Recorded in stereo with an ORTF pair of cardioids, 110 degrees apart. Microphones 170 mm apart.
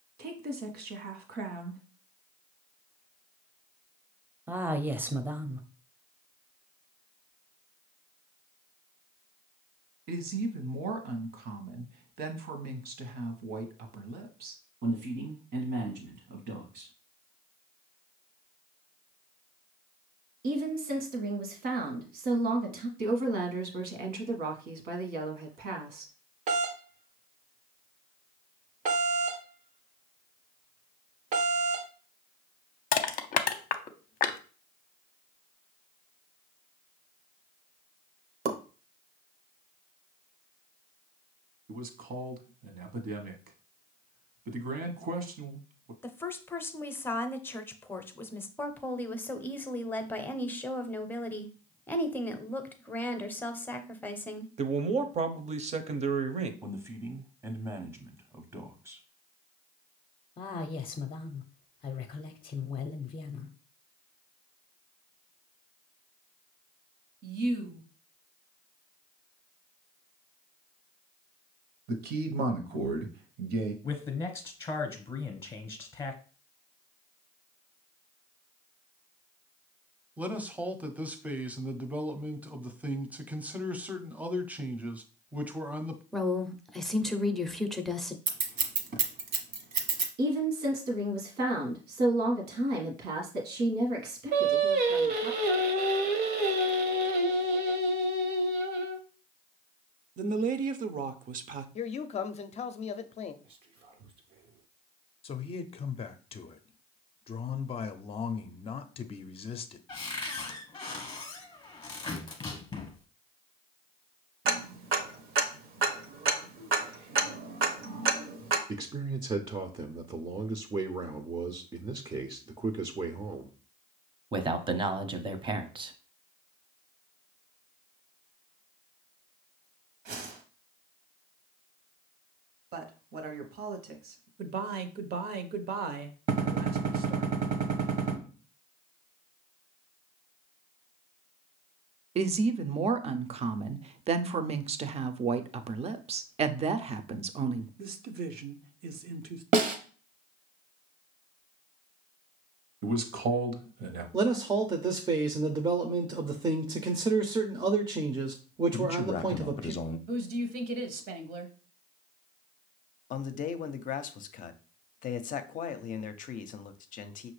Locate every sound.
0.2 s a woman speaking: 70° right, 1.2 m
4.5 s a woman speaking: 10° right, 0.6 m
10.1 s a woman speaking: 65° right, 1.1 m
14.8 s a man speaking: 60° right, 1.1 m
20.4 s a woman speaking: 65° right, 1.2 m
23.0 s a woman speaking: 65° right, 1.2 m
26.5 s a doorbell: 45° right, 0.6 m
32.9 s crushing: 55° left, 0.6 m
38.5 s a pop: 65° right, 0.9 m
41.7 s a man speaking: 60° right, 1.0 m
46.0 s a woman speaking: 15° left, 0.7 m
48.6 s a woman speaking: 10° left, 0.7 m
54.6 s a man speaking: 40° right, 0.7 m
56.6 s a man speaking: 20° right, 0.7 m
60.4 s a woman speaking: 35° left, 0.6 m
67.2 s a woman speaking: 70° right, 1.3 m
71.9 s a man speaking: 70° right, 1.0 m
73.8 s a man speaking: 30° left, 0.9 m
80.2 s a man speaking: 10° right, 0.7 m
86.1 s a woman speaking: straight ahead, 0.6 m
88.3 s scissors: 60° right, 1.1 m
90.2 s a woman speaking: 70° right, 1.3 m
94.3 s singing: 65° right, 1.0 m
100.2 s a woman speaking: 55° right, 0.6 m
101.8 s a man speaking: 40° left, 0.5 m
103.4 s whispering: 65° right, 0.7 m
105.2 s a man speaking: 35° left, 0.5 m
109.9 s a cupboard door: 25° left, 0.9 m
114.5 s ticking: 60° right, 0.9 m
118.7 s a man speaking: 30° right, 0.5 m
124.3 s a man speaking: 30° right, 0.7 m
130.1 s a whoosh: 70° right, 1.2 m
132.7 s a woman speaking: 65° right, 1.0 m
134.4 s a man speaking: 65° right, 0.8 m
136.3 s a gunshot: 55° right, 0.9 m
142.2 s a woman speaking: 35° right, 0.5 m
147.8 s a man speaking: 70° right, 0.7 m
149.5 s a snare drum: 50° right, 0.8 m
152.8 s a man speaking: 65° right, 1.0 m
154.1 s a man speaking: 30° right, 0.6 m
158.7 s a man speaking: 40° left, 0.6 m
160.1 s a woman speaking: 60° right, 1.0 m
163.1 s a man speaking: 55° left, 0.6 m